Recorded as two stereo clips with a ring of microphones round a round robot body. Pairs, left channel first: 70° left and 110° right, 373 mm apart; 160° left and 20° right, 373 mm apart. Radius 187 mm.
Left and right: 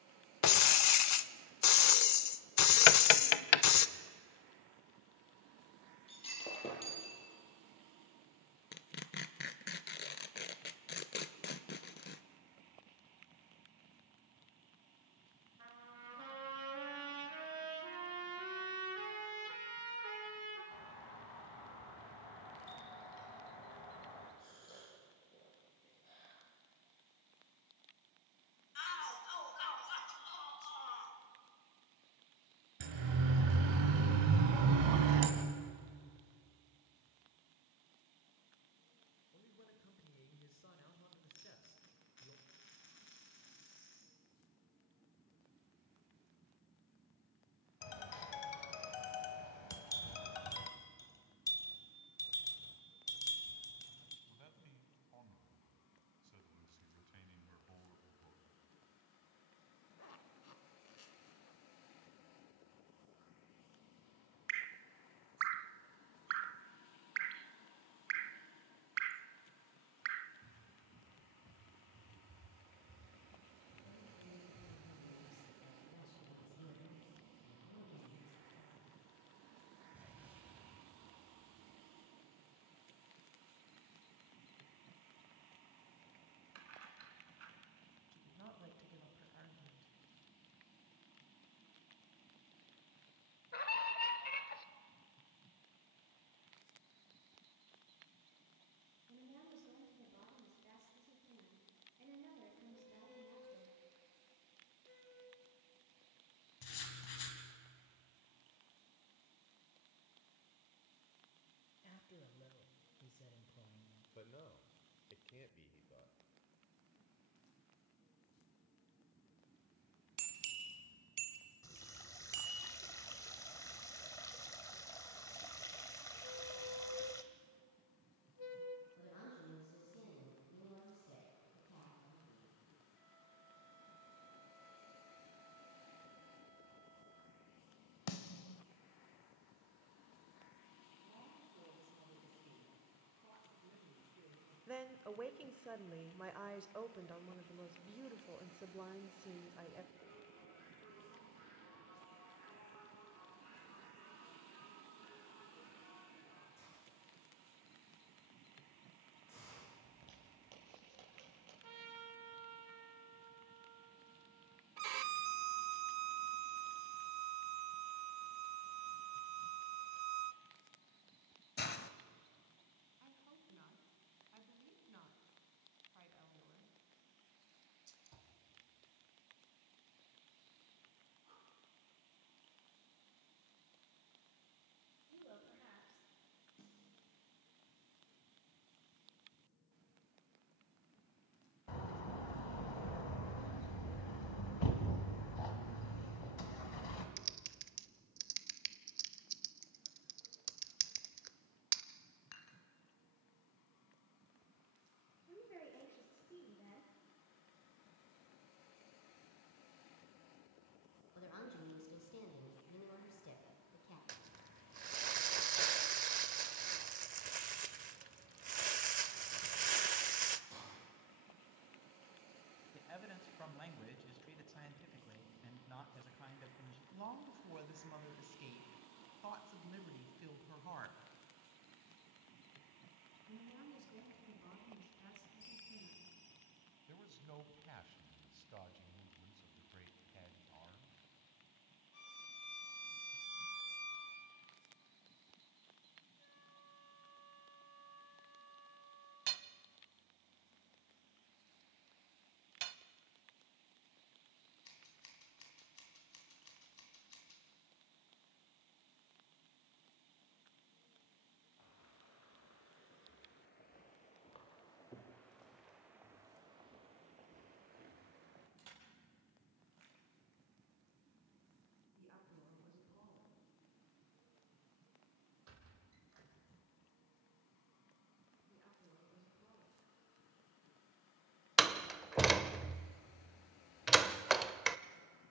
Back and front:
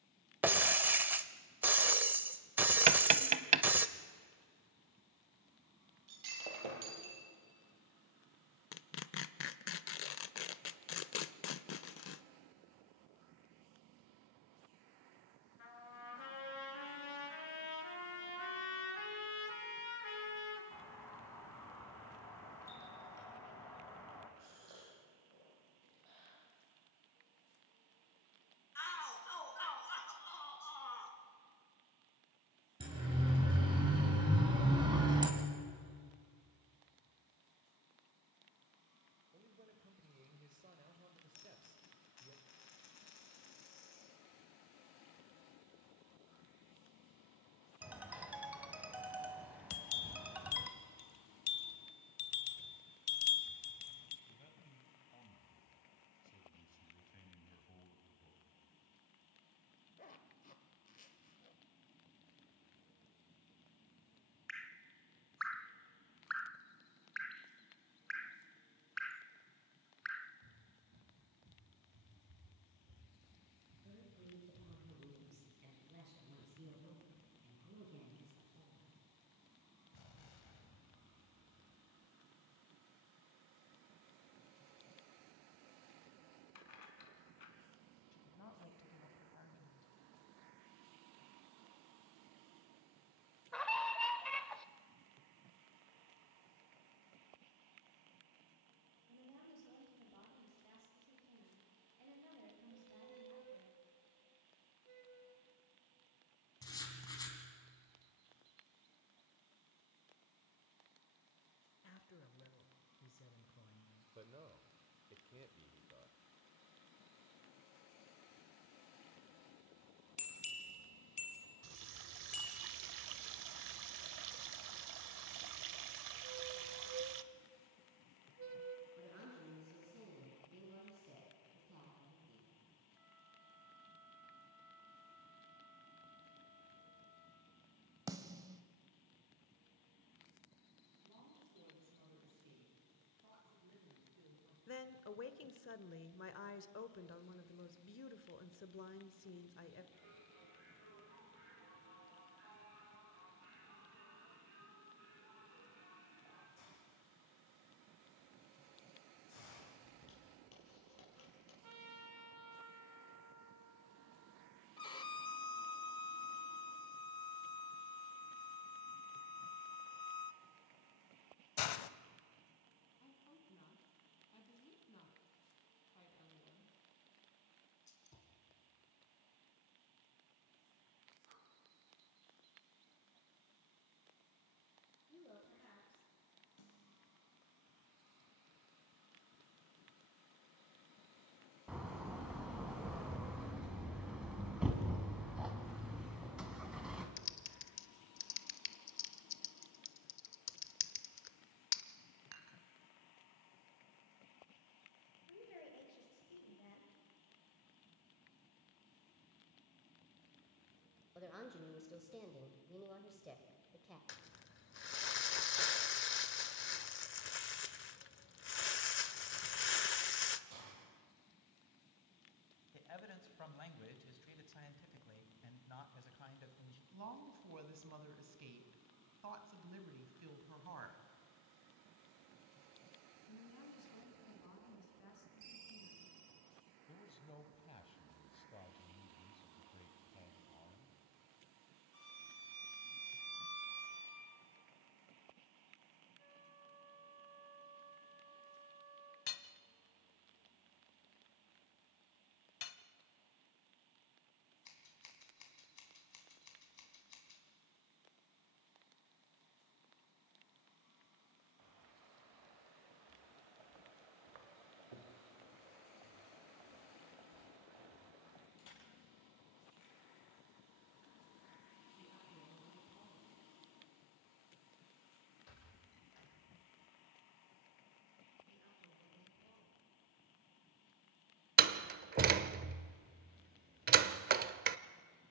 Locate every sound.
0.4 s breaking glass: 60° left, 0.5 m
2.9 s tapping: 50° left, 0.7 m
6.1 s breaking glass: 10° right, 5 m
8.7 s tearing paper: 120° left, 0.6 m
15.6 s a trumpet: 170° left, 5.5 m
20.7 s a doorbell: 75° left, 3.5 m
24.4 s a gasp: straight ahead, 9 m
28.8 s a shout: 75° left, 3.5 m
32.8 s a siren: 100° right, 5.5 m
39.3 s a man speaking: 35° left, 1.8 m
41.4 s a dropped coin: 130° left, 2 m
47.8 s a ringtone: 65° left, 1.3 m
49.7 s a bell: 145° left, 1.2 m
54.3 s a man speaking: 135° right, 2 m
60.0 s a zipper: 95° left, 1.1 m
64.5 s dripping: 115° right, 0.8 m
70.4 s a cupboard door: 25° right, 9 m
73.7 s a woman speaking: 40° left, 7 m
79.9 s an explosion: 160° left, 1.7 m
86.5 s keys jangling: 165° right, 2.5 m
88.1 s a woman speaking: 165° right, 2.5 m
93.5 s a scream: 70° left, 0.9 m
99.1 s a woman speaking: 50° right, 7.5 m
102.7 s a squeak: 5° left, 3.5 m
106.6 s writing: 80° left, 3 m
111.8 s a man speaking: 125° left, 1.1 m
114.2 s a man speaking: 30° left, 0.9 m
120.2 s a bell: 130° right, 1.9 m
121.6 s a running tap: 10° right, 0.9 m
126.2 s a squeak: 35° left, 1.7 m
129.0 s a woman speaking: 30° left, 5 m
132.9 s a flute: 110° right, 6.5 m
138.1 s a snare drum: 55° left, 0.9 m
141.0 s a woman speaking: 65° right, 8 m
144.7 s a woman speaking: 165° left, 1.1 m
149.9 s singing: 5° right, 6.5 m
156.6 s a hiss: 150° left, 6 m
159.8 s a zipper: 145° right, 5 m
161.6 s a trumpet: 70° right, 3 m
164.8 s a violin: 125° right, 0.5 m
171.6 s a hiss: 130° left, 0.8 m
173.0 s a woman speaking: 130° right, 3 m
177.9 s a gunshot: 130° right, 2.5 m
181.2 s breathing: 40° right, 4.5 m
185.1 s a woman speaking: 115° right, 7.5 m
186.6 s a snare drum: 135° left, 7.5 m
191.7 s a door slam: 65° left, 2 m
197.2 s typing on a keyboard: 160° right, 0.7 m
202.3 s dishes clattering: 20° left, 1.8 m
205.3 s a woman speaking: 150° left, 6 m
211.2 s a woman speaking: 65° left, 1.6 m
214.1 s crumpling: 165° right, 0.6 m
220.5 s a hiss: 30° right, 3.5 m
222.7 s a man speaking: 155° left, 1.9 m
226.9 s a woman speaking: 65° right, 1.9 m
233.3 s a woman speaking: 170° right, 5 m
235.4 s a ringtone: 5° left, 3 m
236.9 s a man speaking: 130° right, 1.8 m
241.9 s a violin: 75° left, 8.5 m
246.2 s a flute: straight ahead, 2.5 m
249.3 s hammering: 145° right, 0.8 m
254.7 s scissors: 120° left, 3.5 m
261.6 s footsteps: 20° left, 3 m; by 268.5 s 50° right, 3.5 m
268.6 s crushing: 160° right, 5 m
272.0 s a woman speaking: 130° right, 4 m
275.5 s a squeak: 170° right, 5 m
278.5 s a woman speaking: 20° right, 5.5 m
281.6 s a door slam: 25° right, 0.5 m